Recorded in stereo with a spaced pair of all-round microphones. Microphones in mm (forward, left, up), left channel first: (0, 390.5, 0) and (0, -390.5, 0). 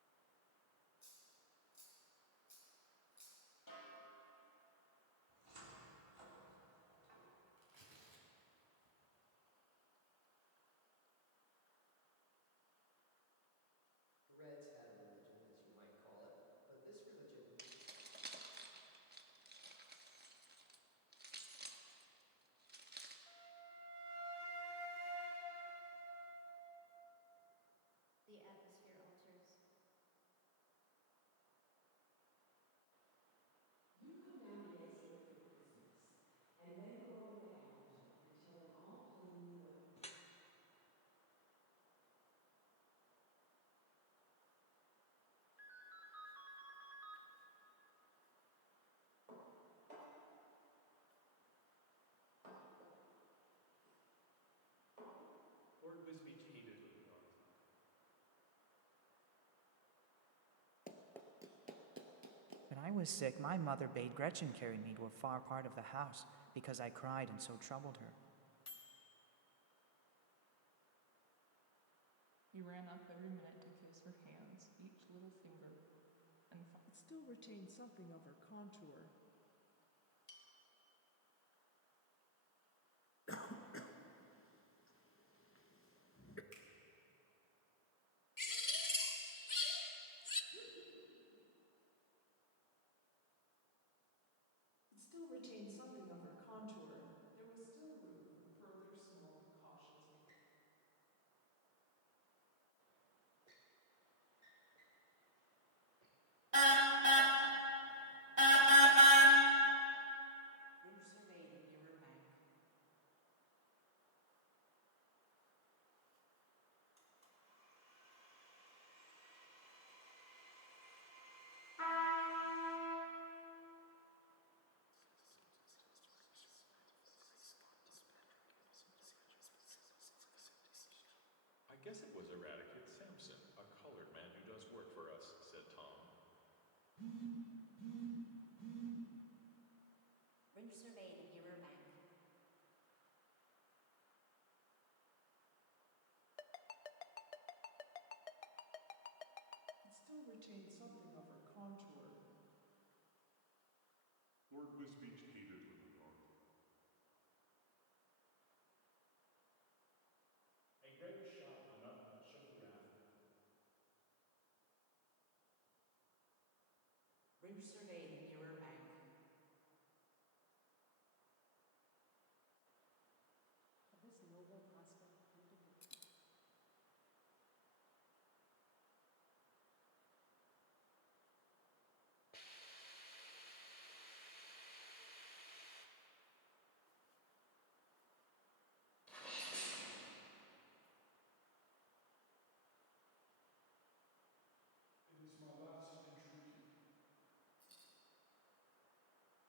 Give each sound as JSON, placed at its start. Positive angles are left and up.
{"t": 1.0, "sound": "a dropped coin", "side_deg": 20, "distance_m": 4.0}
{"t": 3.7, "sound": "a snare drum", "side_deg": 80, "distance_m": 6.0}
{"t": 5.3, "sound": "a cupboard door", "side_deg": -40, "distance_m": 3.5}
{"t": 7.6, "sound": "tearing paper", "side_deg": -80, "distance_m": 3.0}
{"t": 14.3, "sound": "a man speaking", "side_deg": 40, "distance_m": 3.5}
{"t": 17.6, "sound": "keys jangling", "side_deg": -15, "distance_m": 0.9}
{"t": 23.3, "sound": "a flute", "side_deg": -30, "distance_m": 2.0}
{"t": 28.3, "sound": "a woman speaking", "side_deg": -70, "distance_m": 1.9}
{"t": 33.9, "sound": "a woman speaking", "side_deg": 65, "distance_m": 5.5}
{"t": 40.0, "sound": "dripping", "side_deg": 10, "distance_m": 0.7}
{"t": 45.6, "sound": "a ringtone", "side_deg": -5, "distance_m": 1.8}
{"t": 49.3, "sound": "dishes clattering", "side_deg": -65, "distance_m": 4.0}
{"t": 55.8, "sound": "a man speaking", "side_deg": 50, "distance_m": 2.0}
{"t": 60.9, "sound": "running footsteps", "side_deg": 10, "distance_m": 1.2}
{"t": 62.7, "sound": "a man speaking", "side_deg": -50, "distance_m": 0.5}
{"t": 68.7, "sound": "a microwave", "side_deg": 40, "distance_m": 1.1}
{"t": 72.5, "sound": "a woman speaking", "side_deg": -35, "distance_m": 1.2}
{"t": 76.9, "sound": "a woman speaking", "side_deg": 15, "distance_m": 0.6}
{"t": 80.3, "sound": "a bell", "side_deg": 45, "distance_m": 1.4}
{"t": 83.3, "sound": "a cough", "side_deg": 15, "distance_m": 0.8}
{"t": 86.5, "sound": "a finger snap", "side_deg": -25, "distance_m": 2.5}
{"t": 88.4, "sound": "a bird", "side_deg": 30, "distance_m": 0.6}
{"t": 90.5, "sound": "laughter", "side_deg": 75, "distance_m": 3.0}
{"t": 94.9, "sound": "a woman speaking", "side_deg": 70, "distance_m": 3.0}
{"t": 97.3, "sound": "a woman speaking", "side_deg": 65, "distance_m": 5.5}
{"t": 100.3, "sound": "a squeak", "side_deg": -55, "distance_m": 3.5}
{"t": 106.5, "sound": "a car horn", "side_deg": -55, "distance_m": 2.0}
{"t": 110.8, "sound": "a woman speaking", "side_deg": -30, "distance_m": 3.0}
{"t": 117.0, "sound": "a blender", "side_deg": -20, "distance_m": 3.5}
{"t": 121.8, "sound": "a trumpet", "side_deg": 80, "distance_m": 5.5}
{"t": 124.9, "sound": "whispering", "side_deg": 20, "distance_m": 0.6}
{"t": 131.7, "sound": "a man speaking", "side_deg": 55, "distance_m": 1.6}
{"t": 137.0, "sound": "a phone buzzing", "side_deg": -65, "distance_m": 3.0}
{"t": 140.5, "sound": "a woman speaking", "side_deg": -45, "distance_m": 2.0}
{"t": 146.4, "sound": "a ringtone", "side_deg": 55, "distance_m": 0.5}
{"t": 149.8, "sound": "a woman speaking", "side_deg": -45, "distance_m": 2.0}
{"t": 154.5, "sound": "a man speaking", "side_deg": -35, "distance_m": 2.0}
{"t": 160.8, "sound": "a man speaking", "side_deg": 55, "distance_m": 5.5}
{"t": 167.4, "sound": "a woman speaking", "side_deg": -80, "distance_m": 4.0}
{"t": 173.9, "sound": "a woman speaking", "side_deg": 5, "distance_m": 2.0}
{"t": 175.8, "sound": "a dropped coin", "side_deg": 25, "distance_m": 0.5}
{"t": 182.3, "sound": "a hiss", "side_deg": 10, "distance_m": 1.3}
{"t": 189.1, "sound": "a sneeze", "side_deg": 0, "distance_m": 4.5}
{"t": 195.1, "sound": "a man speaking", "side_deg": 40, "distance_m": 4.5}
{"t": 197.6, "sound": "a dropped coin", "side_deg": 0, "distance_m": 6.0}